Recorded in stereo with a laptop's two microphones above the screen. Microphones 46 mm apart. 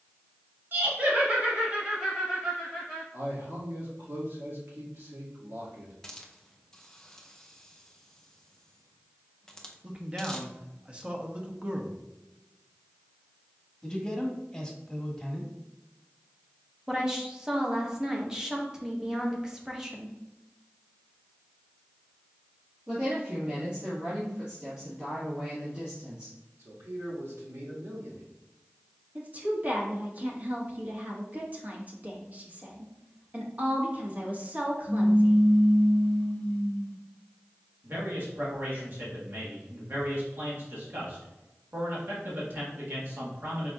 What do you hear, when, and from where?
0.7 s laughter: 50° right (ahead or behind), 1.0 m; by 3.0 s 20° right (ahead or behind), 3.5 m
3.1 s a man speaking: 60° right (ahead or behind), 1.9 m
6.0 s a hiss: 10° left (ahead or behind), 0.5 m
9.8 s a man speaking: 25° right (ahead or behind), 1.1 m
13.8 s a man speaking: 15° left (ahead or behind), 1.5 m
16.9 s a woman speaking: 15° right (ahead or behind), 0.8 m
22.9 s a woman speaking: 30° right (ahead or behind), 1.4 m
26.6 s a man speaking: 70° right (ahead or behind), 2 m
29.1 s a woman speaking: 35° right (ahead or behind), 1.3 m
34.9 s a pop: 30° left (ahead or behind), 0.5 m
37.8 s a man speaking: 50° right (ahead or behind), 1.4 m